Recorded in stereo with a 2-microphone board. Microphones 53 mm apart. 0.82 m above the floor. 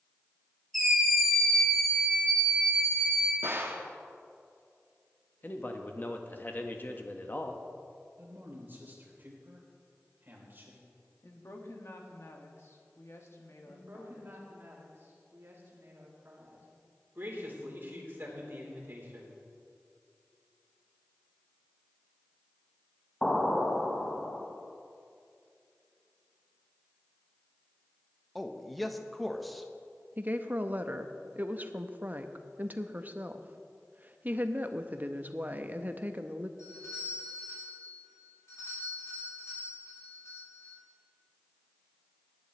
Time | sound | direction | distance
0.7 | a scream | 5° left (ahead or behind) | 4.5 m
3.4 | a gunshot | 45° right (ahead or behind) | 1.1 m
5.4 | a man speaking | 35° left (ahead or behind) | 1.1 m
8.2 | a man speaking | 40° right (ahead or behind) | 3 m
11.2 | a woman speaking | 55° left (ahead or behind) | 1.5 m
13.7 | a woman speaking | 45° right (ahead or behind) | 1.9 m
17.1 | a man speaking | 45° right (ahead or behind) | 3 m
23.2 | an explosion | 25° left (ahead or behind) | 1.4 m
28.4 | a man speaking | centre (ahead or behind) | 0.8 m
30.2 | a woman speaking | 35° right (ahead or behind) | 0.7 m
36.6 | a doorbell | 75° left (ahead or behind) | 5 m